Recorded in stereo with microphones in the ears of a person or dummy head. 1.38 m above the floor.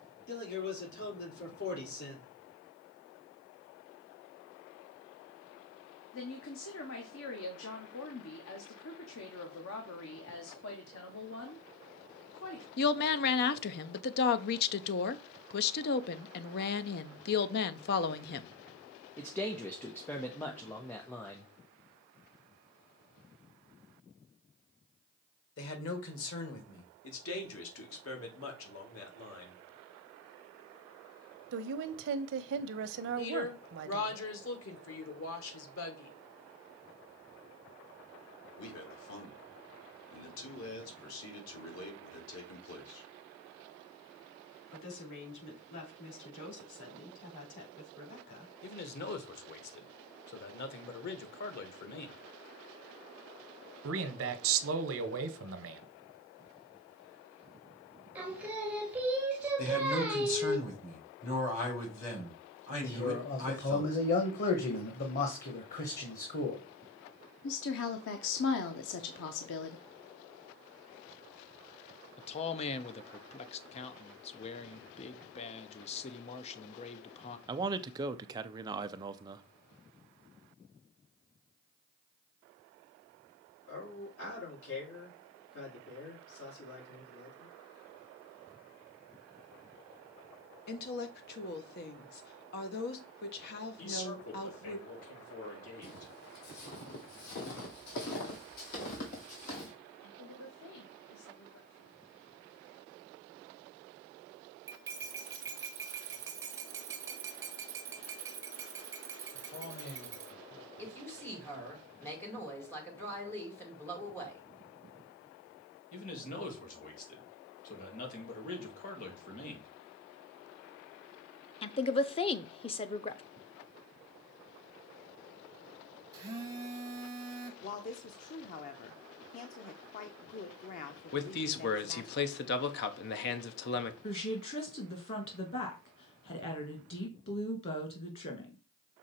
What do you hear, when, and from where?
0.3 s a man speaking: 60° left (ahead or behind), 4.5 m
6.1 s a woman speaking: 70° left (ahead or behind), 1.1 m
12.8 s a woman speaking: 60° left (ahead or behind), 0.6 m
19.2 s a man speaking: 15° left (ahead or behind), 0.8 m
25.6 s a man speaking: 70° left (ahead or behind), 1.8 m
27.0 s a man speaking: 75° left (ahead or behind), 2 m
31.5 s a woman speaking: 65° right (ahead or behind), 0.8 m
33.2 s a woman speaking: 75° left (ahead or behind), 1.6 m
38.6 s a man speaking: 85° left, 2.5 m
44.7 s a woman speaking: 65° left (ahead or behind), 3.5 m
48.6 s a man speaking: 65° left (ahead or behind), 1.1 m
53.8 s a man speaking: 75° right (ahead or behind), 1.1 m
58.1 s singing: 10° right (ahead or behind), 1.5 m
59.6 s a man speaking: 80° left, 4.5 m
62.8 s a man speaking: 50° left (ahead or behind), 1.1 m
67.4 s a woman speaking: 70° left (ahead or behind), 0.7 m
72.2 s a man speaking: 35° left (ahead or behind), 0.7 m
77.5 s a man speaking: 20° right (ahead or behind), 0.5 m
83.7 s a man speaking: 80° left, 3.5 m
90.7 s a woman speaking: 55° left (ahead or behind), 1.4 m
93.8 s a man speaking: 80° left, 4 m
95.8 s footsteps: 55° left (ahead or behind), 3.5 m; by 99.7 s 40° left (ahead or behind), 3 m
100.0 s a woman speaking: 85° left, 1.7 m
104.7 s cutlery clinking: 10° right (ahead or behind), 0.6 m
109.3 s a man speaking: 60° left (ahead or behind), 1.4 m
110.8 s a woman speaking: 15° left (ahead or behind), 2 m
115.9 s a man speaking: 45° left (ahead or behind), 2 m
121.6 s a woman speaking: 25° left (ahead or behind), 0.5 m
126.1 s a phone buzzing: 20° right (ahead or behind), 1.5 m
127.6 s a woman speaking: 45° left (ahead or behind), 0.6 m
131.1 s a man speaking: 60° left (ahead or behind), 0.8 m
134.0 s a woman speaking: 45° left (ahead or behind), 1.6 m